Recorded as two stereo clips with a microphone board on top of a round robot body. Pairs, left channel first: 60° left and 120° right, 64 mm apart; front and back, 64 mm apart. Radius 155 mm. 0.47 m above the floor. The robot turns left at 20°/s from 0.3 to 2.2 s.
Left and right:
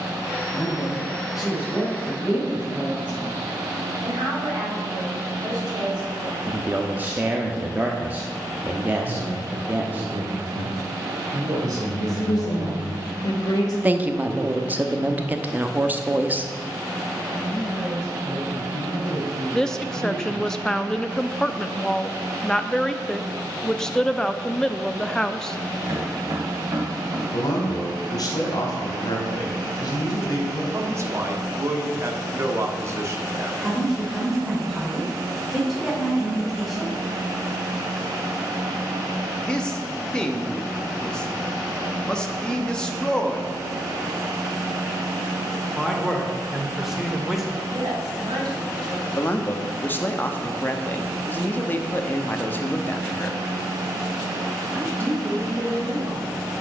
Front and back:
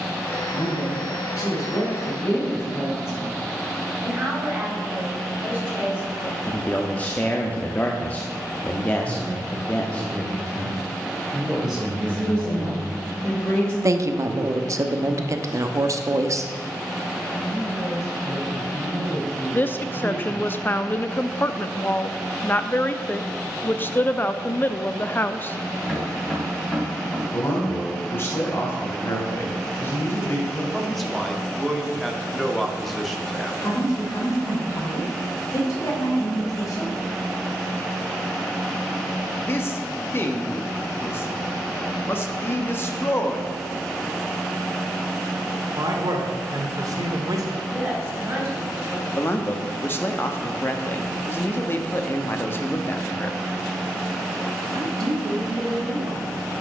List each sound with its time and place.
0.5 s a woman speaking: 20° right, 3.5 m; by 3.4 s 55° right, 3.5 m
4.0 s a woman speaking: 110° right, 4.5 m
6.5 s a man speaking: 65° right, 1.2 m
9.0 s a man speaking: 100° right, 2.5 m
11.9 s a woman speaking: 55° left, 2.0 m
13.8 s a woman speaking: 175° right, 1.0 m
17.4 s a man speaking: 75° right, 5 m
19.5 s a woman speaking: 15° right, 0.8 m
25.8 s tapping: 80° right, 3 m
27.3 s a man speaking: 55° left, 3 m
30.7 s a man speaking: 85° right, 1.7 m
33.6 s a woman speaking: 30° right, 3 m
39.5 s a man speaking: 10° right, 1.3 m
45.8 s a man speaking: 150° left, 2 m
47.6 s a woman speaking: 120° right, 3 m
49.2 s a man speaking: 25° left, 1.2 m
54.7 s a woman speaking: 175° right, 2.5 m